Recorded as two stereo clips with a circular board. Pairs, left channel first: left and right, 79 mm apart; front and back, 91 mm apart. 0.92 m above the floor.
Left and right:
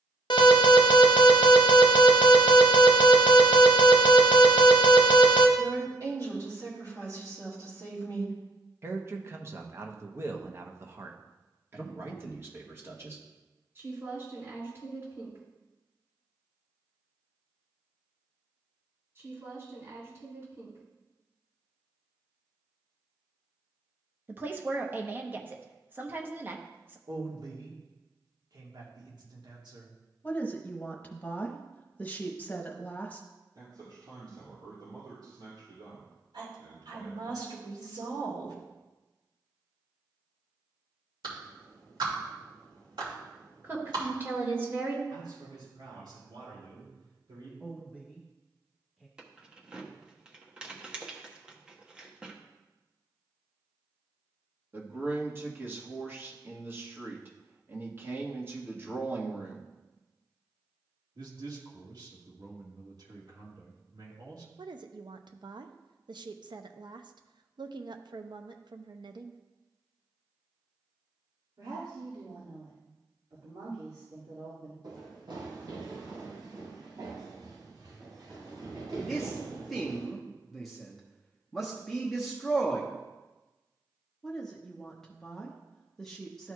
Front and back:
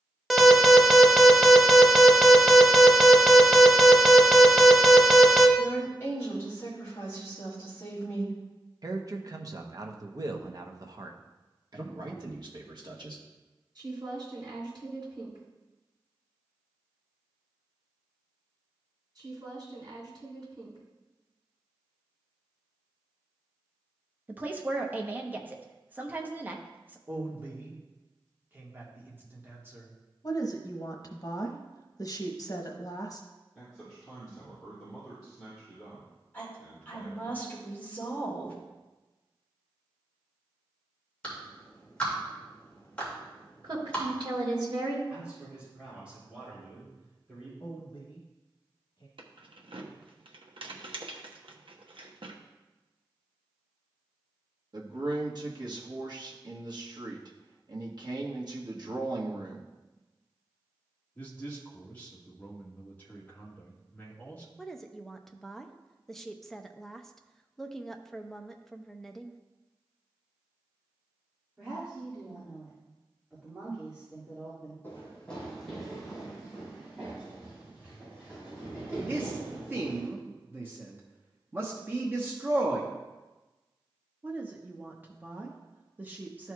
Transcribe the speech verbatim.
You're an angel to sacrifice yourself to save me. Character comes up out of the will and out of the heart. I don't write the newspapers, Duchess. She flushed an agitated pink. She flushed an agitated pink. The place where a man gets it. Sometimes in the neck. Only, came back the instant answer. What is it you want to buy? The sheep said at last. At such times, however, the mother snatched it up. I, and I must resolve. Cook until it is very. As for his prowess at Waterloo, the re- only came. The groom took his horse in the street, and he came into the drawing room. This discourse of the Roman military conduct may also. What is it you want to buy? The sheep said at last, looking up for a moment from her knitting. Perhaps you do not know it, but the monkeys think it open. This thing, they said, must be destroyed. What is it you want to buy? The sheep said.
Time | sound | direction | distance
0.3 | an alarm | 90° left | 0.8 m
5.6 | a woman speaking | 60° right | 2 m
8.8 | a man speaking | 140° right | 0.9 m
11.7 | a man speaking | 145° right | 1.5 m
13.8 | a woman speaking | 145° right | 3.5 m
19.1 | a woman speaking | 145° right | 3.5 m
24.3 | a woman speaking | 130° right | 0.9 m
27.1 | a man speaking | 115° right | 1.7 m
30.2 | a woman speaking | 25° left | 0.9 m
33.5 | a man speaking | 90° right | 3 m
36.3 | a woman speaking | 70° right | 2.5 m
41.2 | a clap | 75° right | 2.5 m
43.6 | a woman speaking | 145° right | 2.5 m
45.1 | a man speaking | 105° right | 3 m
47.6 | a man speaking | straight ahead | 1.3 m
49.2 | keys jangling | 170° right | 0.8 m
54.7 | a man speaking | 150° right | 1.5 m
61.1 | a man speaking | 70° right | 1.6 m
64.6 | a woman speaking | 85° right | 0.6 m
71.6 | a woman speaking | 105° right | 2.5 m
74.8 | running footsteps | 65° right | 2 m
79.1 | a man speaking | straight behind | 0.9 m
84.2 | a woman speaking | 165° left | 0.8 m